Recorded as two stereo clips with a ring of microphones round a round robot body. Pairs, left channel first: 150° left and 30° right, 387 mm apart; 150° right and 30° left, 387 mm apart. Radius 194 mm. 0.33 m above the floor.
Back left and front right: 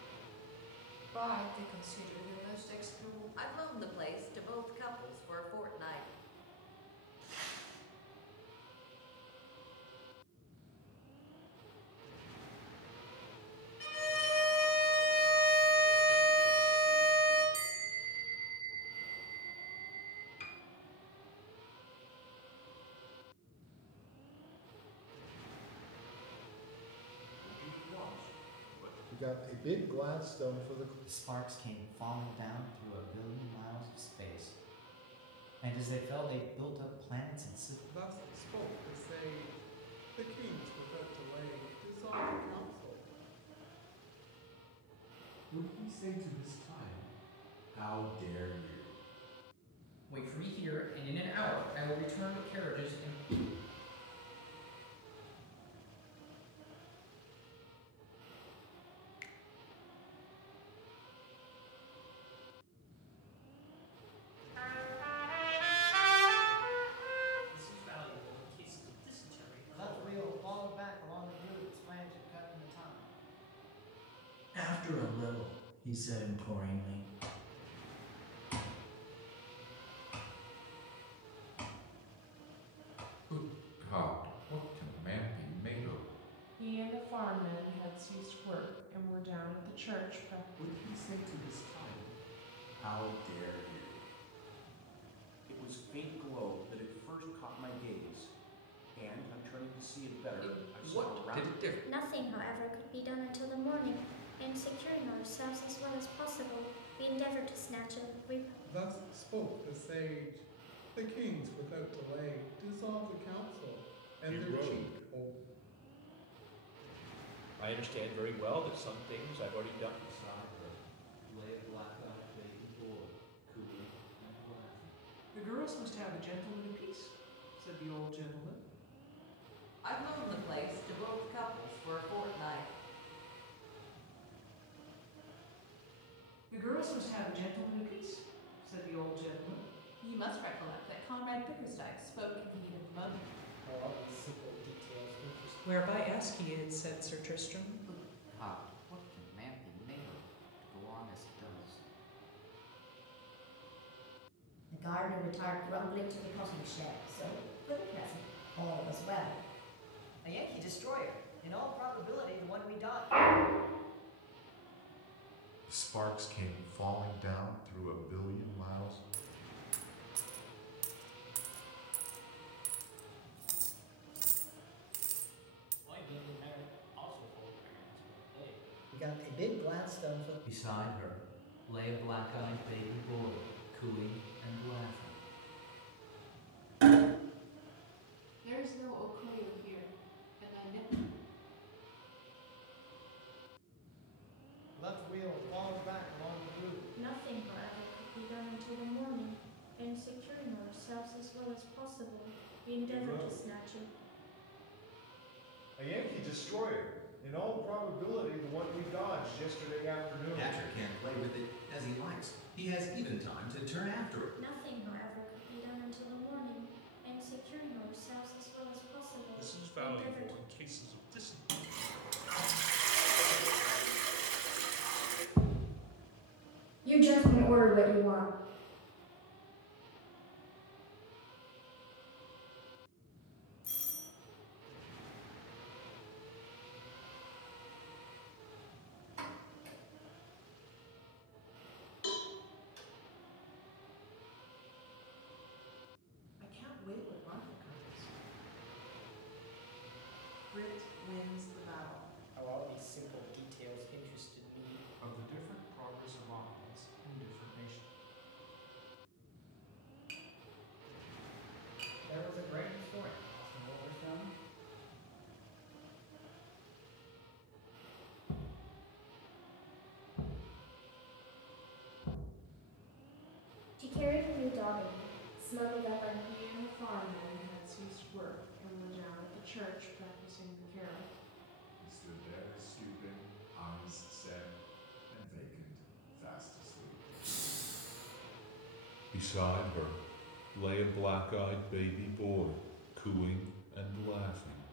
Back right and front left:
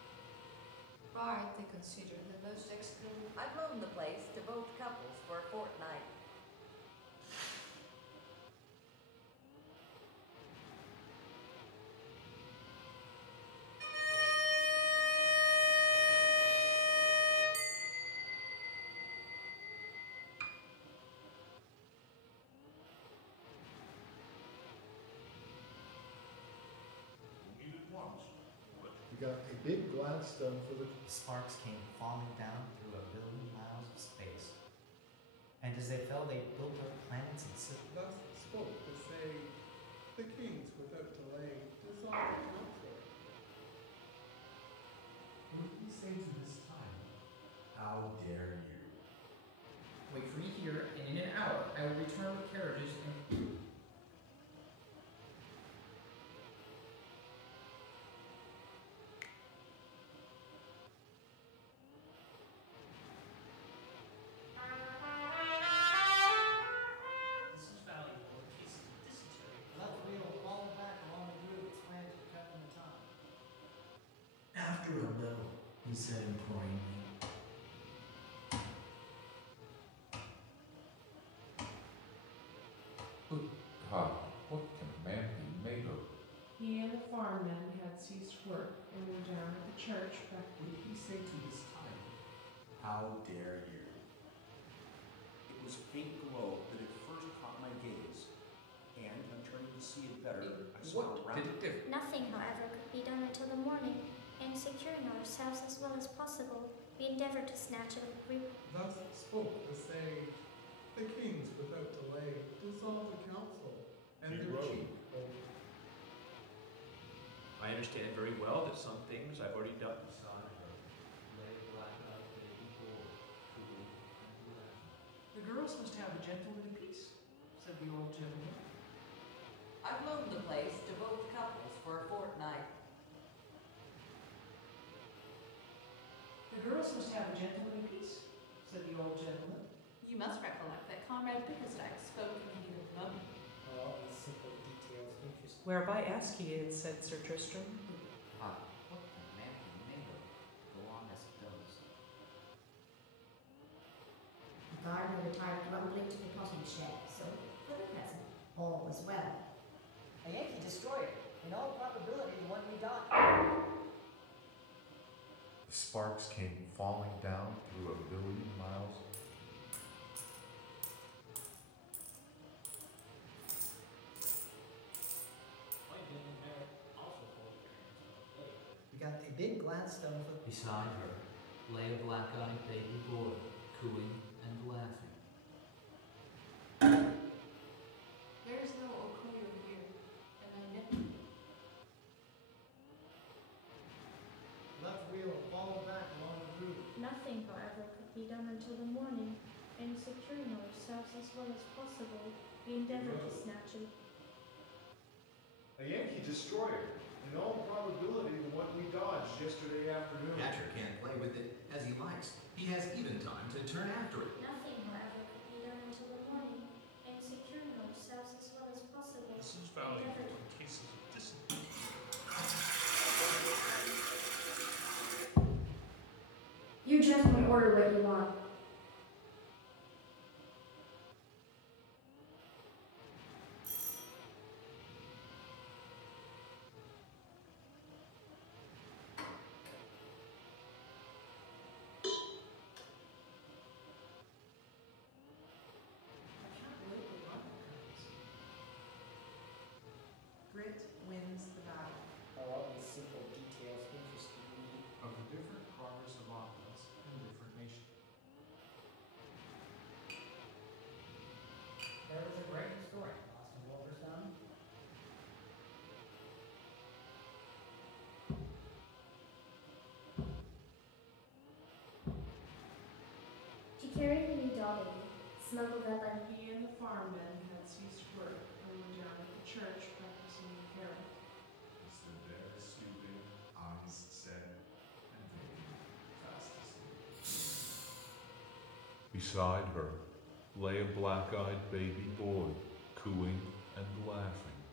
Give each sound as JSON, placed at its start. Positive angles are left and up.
{"t": 1.1, "sound": "a woman speaking", "azimuth_deg": 55, "distance_m": 1.1}
{"t": 3.4, "sound": "a woman speaking", "azimuth_deg": 110, "distance_m": 1.2}
{"t": 7.2, "sound": "a whoosh", "azimuth_deg": 10, "distance_m": 2.0}
{"t": 13.8, "sound": "a violin", "azimuth_deg": 90, "distance_m": 2.5}
{"t": 17.5, "sound": "a bell", "azimuth_deg": 45, "distance_m": 1.0}
{"t": 20.4, "sound": "a piano", "azimuth_deg": 75, "distance_m": 0.7}
{"t": 27.3, "sound": "a man speaking", "azimuth_deg": -170, "distance_m": 3.0}
{"t": 29.1, "sound": "a man speaking", "azimuth_deg": 20, "distance_m": 0.9}
{"t": 31.1, "sound": "a man speaking", "azimuth_deg": 45, "distance_m": 2.0}
{"t": 37.9, "sound": "a woman speaking", "azimuth_deg": -15, "distance_m": 1.4}
{"t": 42.1, "sound": "a clunk", "azimuth_deg": 50, "distance_m": 0.8}
{"t": 45.5, "sound": "a man speaking", "azimuth_deg": 40, "distance_m": 4.5}
{"t": 50.1, "sound": "a man speaking", "azimuth_deg": 85, "distance_m": 1.8}
{"t": 53.3, "sound": "a whoosh", "azimuth_deg": 45, "distance_m": 3.0}
{"t": 59.2, "sound": "a finger snap", "azimuth_deg": -165, "distance_m": 0.7}
{"t": 64.6, "sound": "a trumpet", "azimuth_deg": -45, "distance_m": 1.7}
{"t": 67.5, "sound": "a man speaking", "azimuth_deg": 55, "distance_m": 4.5}
{"t": 69.7, "sound": "a man speaking", "azimuth_deg": 65, "distance_m": 3.0}
{"t": 74.5, "sound": "a man speaking", "azimuth_deg": 60, "distance_m": 4.5}
{"t": 77.2, "sound": "an alarm clock", "azimuth_deg": -125, "distance_m": 1.7}
{"t": 83.3, "sound": "a man speaking", "azimuth_deg": 105, "distance_m": 1.9}
{"t": 86.6, "sound": "a woman speaking", "azimuth_deg": -35, "distance_m": 1.7}
{"t": 90.6, "sound": "a man speaking", "azimuth_deg": 70, "distance_m": 3.0}
{"t": 95.5, "sound": "a man speaking", "azimuth_deg": -125, "distance_m": 2.0}
{"t": 100.4, "sound": "a man speaking", "azimuth_deg": -15, "distance_m": 1.6}
{"t": 101.9, "sound": "a woman speaking", "azimuth_deg": -165, "distance_m": 1.1}
{"t": 108.7, "sound": "a woman speaking", "azimuth_deg": 15, "distance_m": 1.6}
{"t": 114.3, "sound": "a man speaking", "azimuth_deg": -20, "distance_m": 0.9}
{"t": 117.6, "sound": "a man speaking", "azimuth_deg": 35, "distance_m": 1.0}
{"t": 120.0, "sound": "a man speaking", "azimuth_deg": 40, "distance_m": 4.0}
{"t": 125.3, "sound": "a woman speaking", "azimuth_deg": -120, "distance_m": 3.5}
{"t": 129.8, "sound": "a woman speaking", "azimuth_deg": -135, "distance_m": 2.5}
{"t": 136.5, "sound": "a woman speaking", "azimuth_deg": 10, "distance_m": 3.5}
{"t": 140.0, "sound": "a woman speaking", "azimuth_deg": -130, "distance_m": 2.5}
{"t": 143.7, "sound": "a man speaking", "azimuth_deg": -100, "distance_m": 1.8}
{"t": 145.7, "sound": "a woman speaking", "azimuth_deg": 110, "distance_m": 1.1}
{"t": 147.9, "sound": "a man speaking", "azimuth_deg": -120, "distance_m": 2.5}
{"t": 154.7, "sound": "a woman speaking", "azimuth_deg": 90, "distance_m": 3.0}
{"t": 160.2, "sound": "a woman speaking", "azimuth_deg": 110, "distance_m": 1.5}
{"t": 163.1, "sound": "a clunk", "azimuth_deg": 45, "distance_m": 4.5}
{"t": 165.7, "sound": "a man speaking", "azimuth_deg": 130, "distance_m": 1.4}
{"t": 169.1, "sound": "a dropped coin", "azimuth_deg": -45, "distance_m": 0.9}
{"t": 175.9, "sound": "a man speaking", "azimuth_deg": -20, "distance_m": 2.5}
{"t": 178.9, "sound": "a man speaking", "azimuth_deg": 25, "distance_m": 1.2}
{"t": 180.4, "sound": "a man speaking", "azimuth_deg": 165, "distance_m": 3.0}
{"t": 186.8, "sound": "hammering", "azimuth_deg": 0, "distance_m": 0.6}
{"t": 188.4, "sound": "a woman speaking", "azimuth_deg": 40, "distance_m": 2.5}
{"t": 190.9, "sound": "a whoosh", "azimuth_deg": -165, "distance_m": 3.5}
{"t": 194.8, "sound": "a man speaking", "azimuth_deg": -15, "distance_m": 2.0}
{"t": 197.0, "sound": "a woman speaking", "azimuth_deg": -65, "distance_m": 1.1}
{"t": 202.9, "sound": "a man speaking", "azimuth_deg": 15, "distance_m": 4.5}
{"t": 205.8, "sound": "a woman speaking", "azimuth_deg": -120, "distance_m": 1.7}
{"t": 210.3, "sound": "a man speaking", "azimuth_deg": 80, "distance_m": 3.0}
{"t": 214.4, "sound": "a woman speaking", "azimuth_deg": 5, "distance_m": 4.0}
{"t": 219.4, "sound": "a man speaking", "azimuth_deg": 10, "distance_m": 1.0}
{"t": 221.5, "sound": "a toilet flushing", "azimuth_deg": -25, "distance_m": 0.8}
{"t": 225.4, "sound": "a thud", "azimuth_deg": -115, "distance_m": 1.0}
{"t": 226.8, "sound": "a woman speaking", "azimuth_deg": 60, "distance_m": 4.5}
{"t": 233.6, "sound": "a doorbell", "azimuth_deg": 90, "distance_m": 2.0}
{"t": 239.2, "sound": "a pop", "azimuth_deg": -100, "distance_m": 3.0}
{"t": 242.0, "sound": "a cowbell", "azimuth_deg": 115, "distance_m": 2.0}
{"t": 246.4, "sound": "a woman speaking", "azimuth_deg": 60, "distance_m": 4.5}
{"t": 250.5, "sound": "a woman speaking", "azimuth_deg": -115, "distance_m": 3.0}
{"t": 252.4, "sound": "a man speaking", "azimuth_deg": -45, "distance_m": 2.0}
{"t": 255.0, "sound": "a man speaking", "azimuth_deg": -10, "distance_m": 2.5}
{"t": 260.1, "sound": "tapping", "azimuth_deg": -5, "distance_m": 2.0}
{"t": 262.0, "sound": "a man speaking", "azimuth_deg": 20, "distance_m": 1.3}
{"t": 268.3, "sound": "a thud", "azimuth_deg": 155, "distance_m": 1.7}
{"t": 273.8, "sound": "a woman speaking", "azimuth_deg": -95, "distance_m": 1.5}
{"t": 276.3, "sound": "a woman speaking", "azimuth_deg": 50, "distance_m": 4.0}
{"t": 281.8, "sound": "a man speaking", "azimuth_deg": 40, "distance_m": 4.5}
{"t": 287.1, "sound": "laughter", "azimuth_deg": 50, "distance_m": 5.0}
{"t": 289.1, "sound": "a man speaking", "azimuth_deg": 130, "distance_m": 0.9}